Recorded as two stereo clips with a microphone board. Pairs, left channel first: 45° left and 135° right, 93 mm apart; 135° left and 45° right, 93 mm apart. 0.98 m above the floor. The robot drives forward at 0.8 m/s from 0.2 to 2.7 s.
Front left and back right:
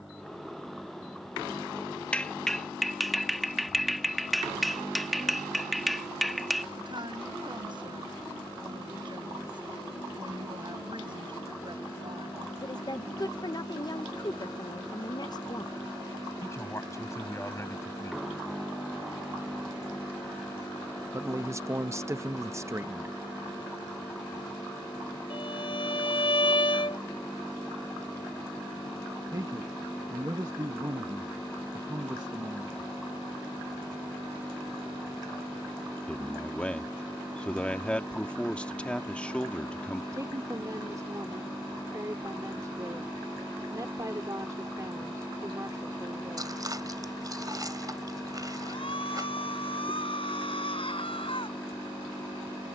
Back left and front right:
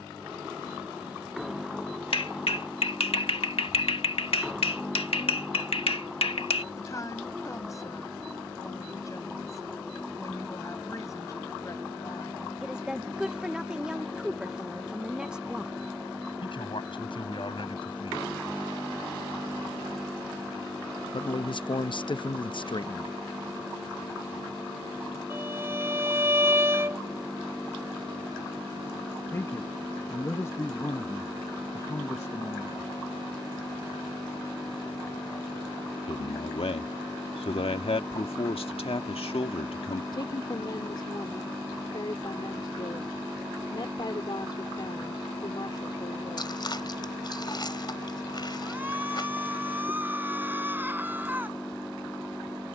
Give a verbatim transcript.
Time comes soon. One of the gentlemen said, when you will have reason to regret it now. It is that good-for-nothing young Cooper fellow from the next block. We can watch until we are ready to leave. Suddenly his form stiffened and straightened. Take it, and let us be one of you, the humblest among you. Looking that way, so that I had perforce to tap his shoulder to come. Taken from men this morning, carried by men's grave, met by the gods with banners, who marshalled her away.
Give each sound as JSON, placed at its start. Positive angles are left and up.
{"t": 2.1, "sound": "a clap", "azimuth_deg": 120}
{"t": 6.8, "sound": "a woman speaking", "azimuth_deg": -170}
{"t": 12.6, "sound": "a woman speaking", "azimuth_deg": 35}
{"t": 16.4, "sound": "a man speaking", "azimuth_deg": 105}
{"t": 21.1, "sound": "a man speaking", "azimuth_deg": 165}
{"t": 25.3, "sound": "a violin", "azimuth_deg": 20}
{"t": 29.3, "sound": "a man speaking", "azimuth_deg": -170}
{"t": 36.1, "sound": "a man speaking", "azimuth_deg": 120}
{"t": 40.1, "sound": "a woman speaking", "azimuth_deg": 175}
{"t": 46.4, "sound": "chewing", "azimuth_deg": 175}
{"t": 48.6, "sound": "a shout", "azimuth_deg": 25}